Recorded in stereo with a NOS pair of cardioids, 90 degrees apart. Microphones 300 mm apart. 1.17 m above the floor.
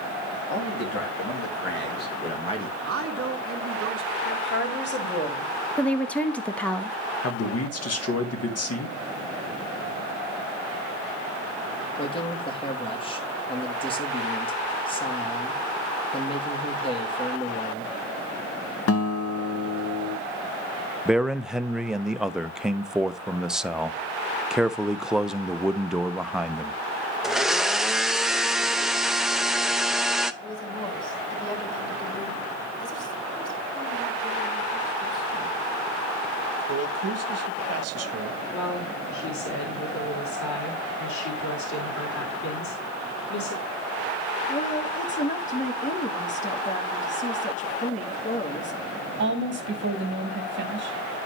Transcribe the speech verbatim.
Only they drank among the crags with a mighty I don't envy those harbors of gold. So they returned to the palace. Have the weeds destroyed the good sea? Waking with the hairbrush on the disobedient, sighing, and making him pay for a new one. Baron Henry and the other came forth from the cell, carefully closing the wooden door behind them. Well, she said with a little sigh as she thrust in her napkins. Miss Well, it's enough to make anyone stop down to see such funny clothes. Almost before the gnome had finished,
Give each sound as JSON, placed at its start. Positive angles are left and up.
{"t": 0.5, "sound": "a man speaking", "azimuth_deg": 60, "distance_m": 3.0}
{"t": 2.8, "sound": "a man speaking", "azimuth_deg": -45, "distance_m": 2.5}
{"t": 4.2, "sound": "a woman speaking", "azimuth_deg": 35, "distance_m": 3.5}
{"t": 5.8, "sound": "a woman speaking", "azimuth_deg": 5, "distance_m": 1.2}
{"t": 7.2, "sound": "a man speaking", "azimuth_deg": 55, "distance_m": 1.6}
{"t": 12.0, "sound": "a man speaking", "azimuth_deg": 20, "distance_m": 2.0}
{"t": 18.9, "sound": "a guitar", "azimuth_deg": 55, "distance_m": 0.6}
{"t": 21.1, "sound": "a man speaking", "azimuth_deg": 0, "distance_m": 0.5}
{"t": 27.2, "sound": "a blender", "azimuth_deg": 0, "distance_m": 0.7}
{"t": 30.4, "sound": "a woman speaking", "azimuth_deg": 15, "distance_m": 4.0}
{"t": 36.7, "sound": "a man speaking", "azimuth_deg": -55, "distance_m": 1.3}
{"t": 38.5, "sound": "a woman speaking", "azimuth_deg": 65, "distance_m": 3.0}
{"t": 44.5, "sound": "a woman speaking", "azimuth_deg": 25, "distance_m": 2.0}
{"t": 49.2, "sound": "a woman speaking", "azimuth_deg": -40, "distance_m": 2.5}